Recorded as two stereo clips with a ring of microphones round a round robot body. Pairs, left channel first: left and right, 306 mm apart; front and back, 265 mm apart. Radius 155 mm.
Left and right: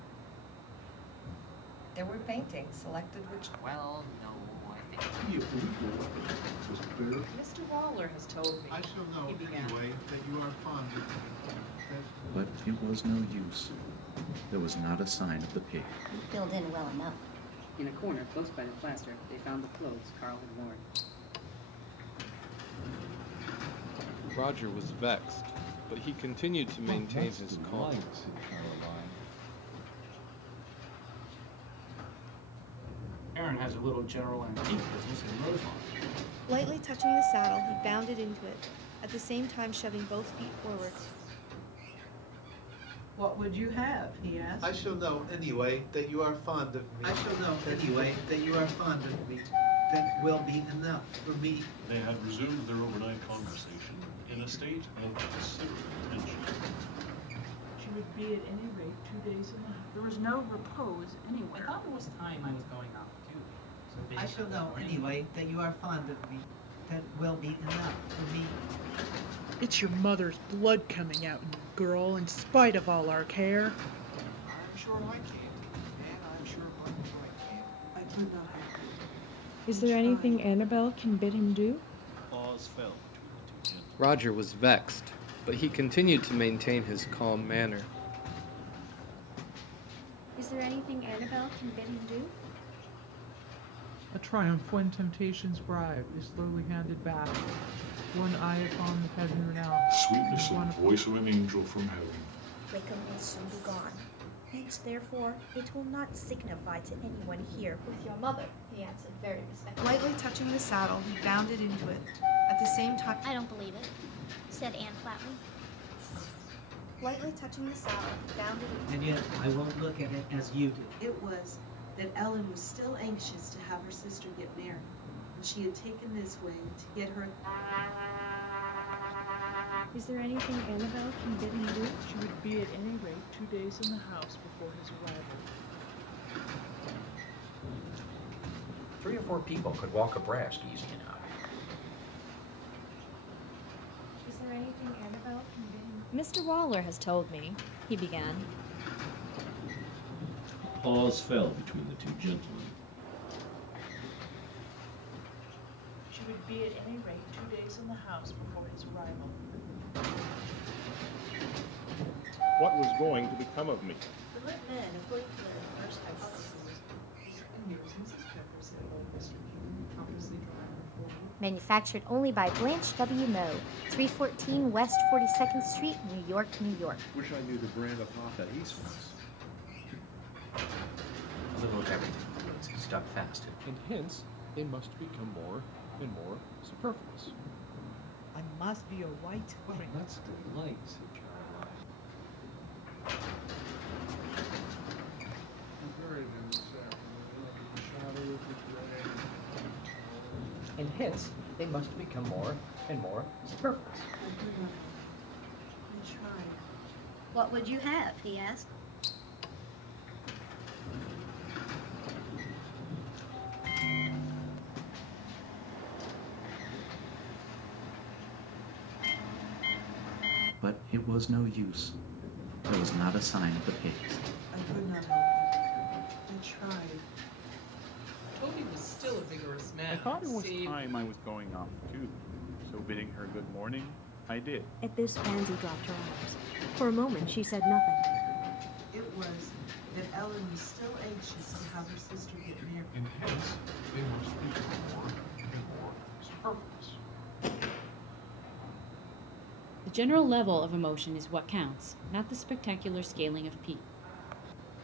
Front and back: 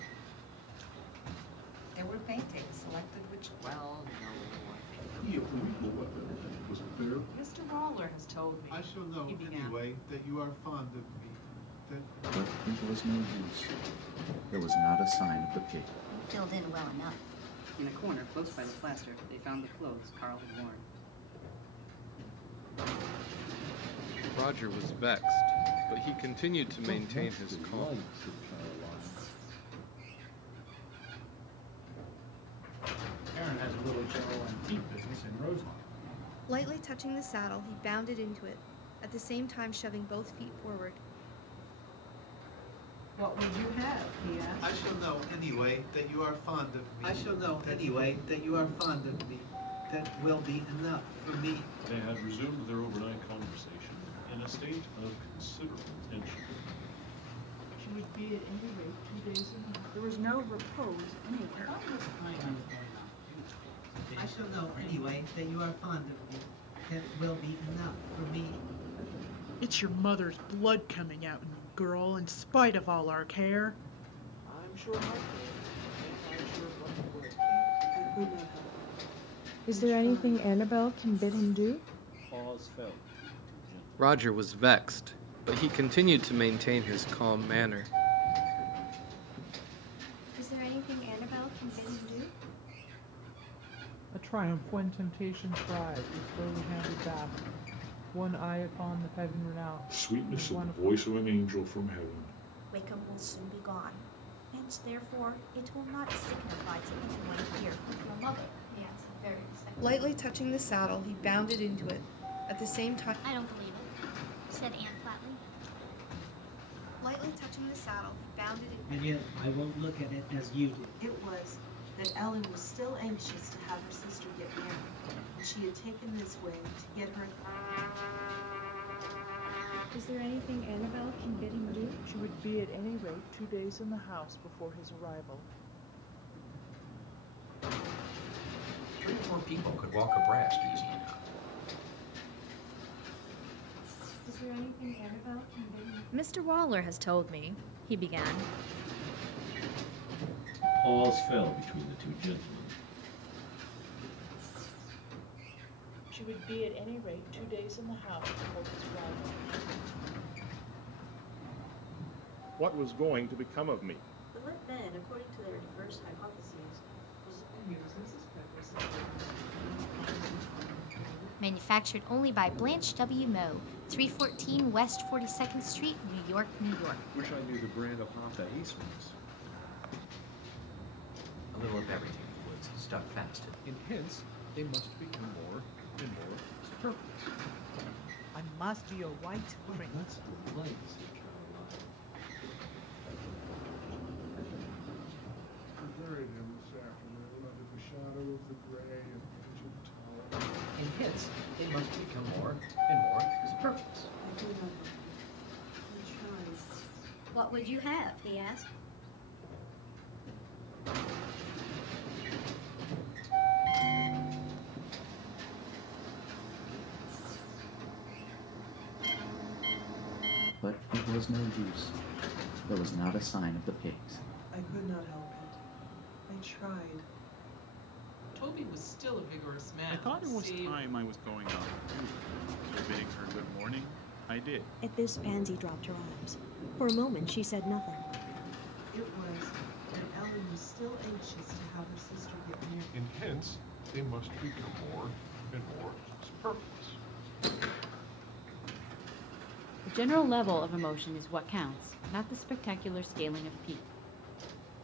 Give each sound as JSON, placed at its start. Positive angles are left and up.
{"t": 1.9, "sound": "a woman speaking", "azimuth_deg": 0, "distance_m": 3.5}
{"t": 3.6, "sound": "a man speaking", "azimuth_deg": -85, "distance_m": 2.0}
{"t": 5.2, "sound": "a man speaking", "azimuth_deg": -40, "distance_m": 6.5}
{"t": 7.3, "sound": "a woman speaking", "azimuth_deg": -30, "distance_m": 3.0}
{"t": 8.7, "sound": "a man speaking", "azimuth_deg": -40, "distance_m": 7.5}
{"t": 12.3, "sound": "a man speaking", "azimuth_deg": -115, "distance_m": 1.0}
{"t": 16.1, "sound": "a woman speaking", "azimuth_deg": -165, "distance_m": 1.6}
{"t": 17.8, "sound": "a man speaking", "azimuth_deg": 155, "distance_m": 1.9}
{"t": 24.4, "sound": "a man speaking", "azimuth_deg": 30, "distance_m": 0.6}
{"t": 26.9, "sound": "a man speaking", "azimuth_deg": -75, "distance_m": 1.0}
{"t": 33.4, "sound": "a man speaking", "azimuth_deg": -65, "distance_m": 4.0}
{"t": 36.5, "sound": "a woman speaking", "azimuth_deg": -35, "distance_m": 0.7}
{"t": 43.2, "sound": "a woman speaking", "azimuth_deg": -35, "distance_m": 6.0}
{"t": 44.6, "sound": "a man speaking", "azimuth_deg": -15, "distance_m": 4.0}
{"t": 47.0, "sound": "a man speaking", "azimuth_deg": -35, "distance_m": 8.0}
{"t": 51.9, "sound": "a man speaking", "azimuth_deg": -50, "distance_m": 3.0}
{"t": 57.8, "sound": "a woman speaking", "azimuth_deg": -40, "distance_m": 6.5}
{"t": 59.9, "sound": "a woman speaking", "azimuth_deg": 130, "distance_m": 1.7}
{"t": 61.5, "sound": "a man speaking", "azimuth_deg": -50, "distance_m": 5.5}
{"t": 64.2, "sound": "a man speaking", "azimuth_deg": -55, "distance_m": 6.5}
{"t": 69.6, "sound": "a woman speaking", "azimuth_deg": -35, "distance_m": 0.6}
{"t": 74.5, "sound": "a man speaking", "azimuth_deg": -70, "distance_m": 2.5}
{"t": 78.0, "sound": "a woman speaking", "azimuth_deg": -70, "distance_m": 2.5}
{"t": 79.7, "sound": "a woman speaking", "azimuth_deg": 55, "distance_m": 0.5}
{"t": 82.1, "sound": "a man speaking", "azimuth_deg": -75, "distance_m": 1.5}
{"t": 84.0, "sound": "a man speaking", "azimuth_deg": 150, "distance_m": 0.6}
{"t": 90.4, "sound": "a woman speaking", "azimuth_deg": -30, "distance_m": 1.7}
{"t": 94.1, "sound": "a woman speaking", "azimuth_deg": -100, "distance_m": 0.6}
{"t": 99.9, "sound": "a man speaking", "azimuth_deg": -60, "distance_m": 2.5}
{"t": 102.7, "sound": "a woman speaking", "azimuth_deg": -150, "distance_m": 1.4}
{"t": 107.9, "sound": "a woman speaking", "azimuth_deg": -15, "distance_m": 4.0}
{"t": 109.8, "sound": "a woman speaking", "azimuth_deg": 55, "distance_m": 1.5}
{"t": 113.2, "sound": "a woman speaking", "azimuth_deg": 180, "distance_m": 1.4}
{"t": 117.0, "sound": "a woman speaking", "azimuth_deg": 10, "distance_m": 2.0}
{"t": 118.9, "sound": "a man speaking", "azimuth_deg": -55, "distance_m": 7.0}
{"t": 121.0, "sound": "a woman speaking", "azimuth_deg": -30, "distance_m": 5.5}
{"t": 127.4, "sound": "a trumpet", "azimuth_deg": -40, "distance_m": 8.0}
{"t": 129.9, "sound": "a woman speaking", "azimuth_deg": -140, "distance_m": 0.9}
{"t": 132.1, "sound": "a woman speaking", "azimuth_deg": 75, "distance_m": 0.9}
{"t": 139.0, "sound": "a man speaking", "azimuth_deg": 5, "distance_m": 3.0}
{"t": 144.2, "sound": "a woman speaking", "azimuth_deg": -35, "distance_m": 5.0}
{"t": 146.1, "sound": "a woman speaking", "azimuth_deg": 155, "distance_m": 0.5}
{"t": 150.6, "sound": "a man speaking", "azimuth_deg": -55, "distance_m": 8.5}
{"t": 156.1, "sound": "a woman speaking", "azimuth_deg": 65, "distance_m": 3.0}
{"t": 162.6, "sound": "a man speaking", "azimuth_deg": 150, "distance_m": 0.7}
{"t": 164.3, "sound": "a woman speaking", "azimuth_deg": -45, "distance_m": 9.0}
{"t": 167.5, "sound": "a woman speaking", "azimuth_deg": -55, "distance_m": 3.5}
{"t": 171.4, "sound": "a woman speaking", "azimuth_deg": -10, "distance_m": 0.7}
{"t": 177.1, "sound": "a man speaking", "azimuth_deg": 35, "distance_m": 1.2}
{"t": 181.5, "sound": "a man speaking", "azimuth_deg": -40, "distance_m": 3.5}
{"t": 183.7, "sound": "a man speaking", "azimuth_deg": -25, "distance_m": 0.9}
{"t": 188.3, "sound": "a man speaking", "azimuth_deg": 85, "distance_m": 1.0}
{"t": 189.7, "sound": "a man speaking", "azimuth_deg": -45, "distance_m": 8.5}
{"t": 195.8, "sound": "a man speaking", "azimuth_deg": -65, "distance_m": 5.0}
{"t": 200.8, "sound": "a man speaking", "azimuth_deg": 175, "distance_m": 1.8}
{"t": 204.2, "sound": "a woman speaking", "azimuth_deg": -35, "distance_m": 7.0}
{"t": 207.3, "sound": "a woman speaking", "azimuth_deg": -40, "distance_m": 1.6}
{"t": 213.7, "sound": "a microwave", "azimuth_deg": 105, "distance_m": 1.2}
{"t": 220.6, "sound": "a man speaking", "azimuth_deg": -70, "distance_m": 0.9}
{"t": 224.5, "sound": "a woman speaking", "azimuth_deg": -50, "distance_m": 4.0}
{"t": 228.3, "sound": "a woman speaking", "azimuth_deg": -30, "distance_m": 3.5}
{"t": 229.9, "sound": "a man speaking", "azimuth_deg": 175, "distance_m": 0.8}
{"t": 234.8, "sound": "a woman speaking", "azimuth_deg": 10, "distance_m": 0.6}
{"t": 238.9, "sound": "a woman speaking", "azimuth_deg": -55, "distance_m": 6.5}
{"t": 242.9, "sound": "a man speaking", "azimuth_deg": 95, "distance_m": 3.0}
{"t": 247.4, "sound": "a whoosh", "azimuth_deg": 30, "distance_m": 0.8}
{"t": 249.9, "sound": "a woman speaking", "azimuth_deg": -75, "distance_m": 0.8}